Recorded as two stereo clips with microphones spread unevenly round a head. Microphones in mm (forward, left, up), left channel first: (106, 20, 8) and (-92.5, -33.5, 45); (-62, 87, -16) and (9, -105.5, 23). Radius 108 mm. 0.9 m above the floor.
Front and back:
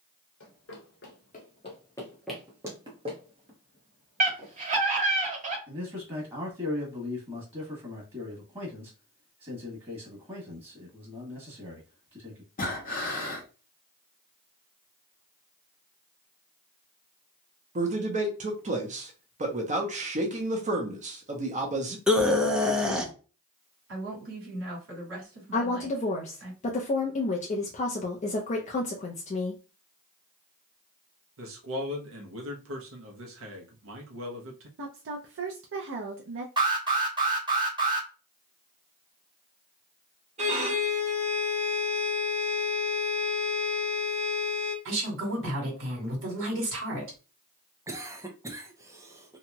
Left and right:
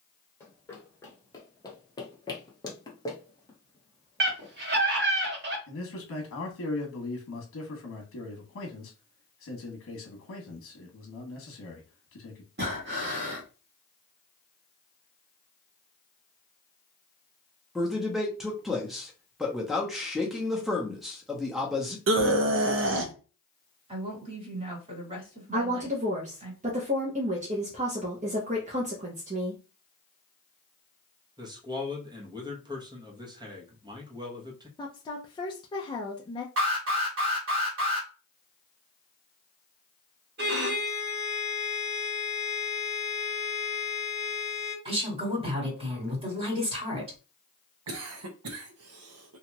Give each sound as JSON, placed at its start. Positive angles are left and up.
{"t": 0.4, "sound": "running footsteps", "azimuth_deg": 25, "distance_m": 1.2}
{"t": 4.2, "sound": "a scream", "azimuth_deg": -110, "distance_m": 1.3}
{"t": 5.7, "sound": "a man speaking", "azimuth_deg": 125, "distance_m": 1.1}
{"t": 12.6, "sound": "breathing", "azimuth_deg": -20, "distance_m": 1.1}
{"t": 17.8, "sound": "a man speaking", "azimuth_deg": 175, "distance_m": 0.7}
{"t": 22.1, "sound": "a scream", "azimuth_deg": -70, "distance_m": 0.7}
{"t": 23.9, "sound": "a woman speaking", "azimuth_deg": -135, "distance_m": 2.0}
{"t": 25.5, "sound": "a woman speaking", "azimuth_deg": -10, "distance_m": 0.6}
{"t": 31.4, "sound": "a man speaking", "azimuth_deg": -145, "distance_m": 0.9}
{"t": 34.8, "sound": "a woman speaking", "azimuth_deg": 170, "distance_m": 0.5}
{"t": 36.6, "sound": "an alarm", "azimuth_deg": -95, "distance_m": 1.4}
{"t": 40.4, "sound": "a violin", "azimuth_deg": -105, "distance_m": 1.4}
{"t": 44.9, "sound": "a woman speaking", "azimuth_deg": -135, "distance_m": 1.9}
{"t": 47.9, "sound": "a cough", "azimuth_deg": -85, "distance_m": 0.7}